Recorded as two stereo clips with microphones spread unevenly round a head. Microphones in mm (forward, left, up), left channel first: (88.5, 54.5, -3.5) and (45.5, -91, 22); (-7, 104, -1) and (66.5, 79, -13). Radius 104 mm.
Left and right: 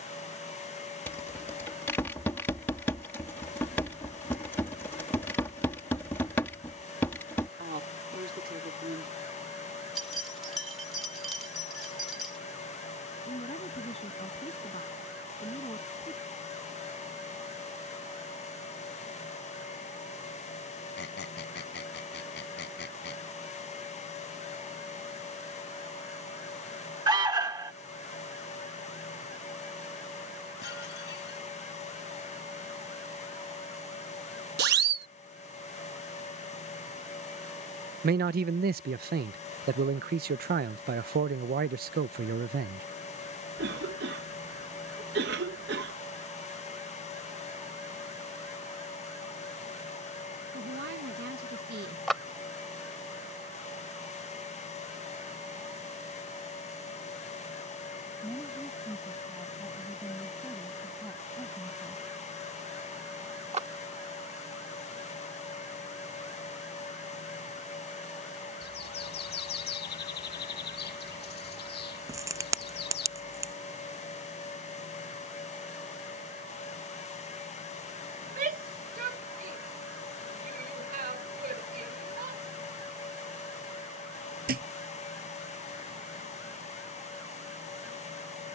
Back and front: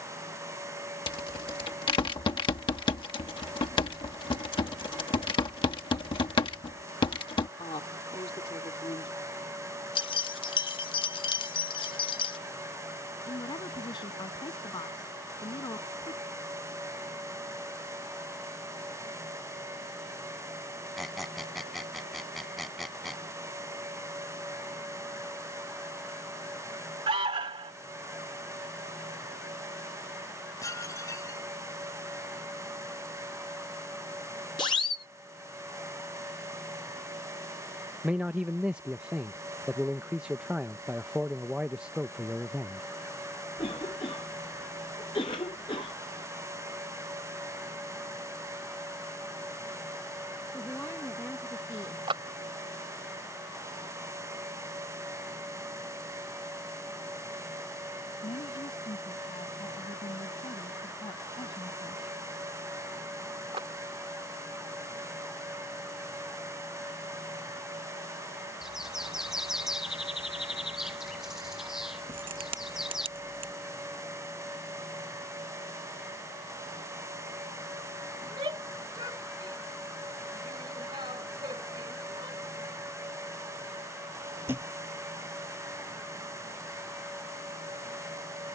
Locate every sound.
1.1 s a rattle: 155° left
7.6 s a woman speaking: 155° right
9.9 s keys jangling: 165° left
13.3 s a woman speaking: 140° left
21.0 s a squeak: 75° left
27.1 s an alarm: 45° right
30.6 s dishes clattering: 115° left
34.6 s a siren: 140° right
38.0 s a man speaking: 95° right
43.6 s a cough: 140° right
50.5 s a woman speaking: 120° right
52.1 s a clap: 15° right
58.2 s a woman speaking: 155° left
63.5 s a clap: 60° right
68.6 s a bird: 65° left
72.1 s a crack: 35° right
78.2 s a shout: 80° right
84.5 s a thud: 100° right